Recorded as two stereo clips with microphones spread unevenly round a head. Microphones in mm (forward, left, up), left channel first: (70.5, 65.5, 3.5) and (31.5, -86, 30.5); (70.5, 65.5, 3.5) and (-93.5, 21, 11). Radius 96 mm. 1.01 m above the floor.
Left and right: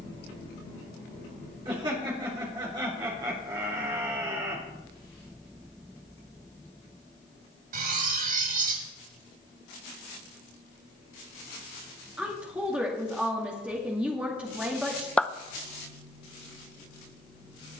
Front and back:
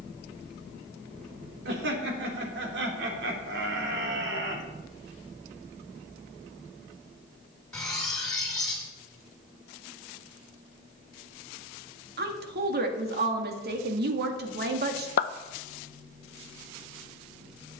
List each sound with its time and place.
1.6 s laughter: 175° right, 3.5 m
7.7 s cutlery clinking: 70° right, 2 m
12.2 s a woman speaking: 170° left, 2 m
15.2 s a clap: straight ahead, 0.7 m